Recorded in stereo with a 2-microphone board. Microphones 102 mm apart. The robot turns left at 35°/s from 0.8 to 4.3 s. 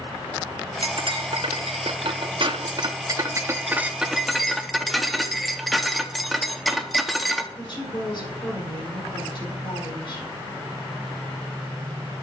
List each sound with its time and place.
0.8 s cutlery clinking: 60° right, 0.8 m; by 7.4 s straight behind, 0.8 m
7.5 s a woman speaking: 50° left (ahead or behind), 4.5 m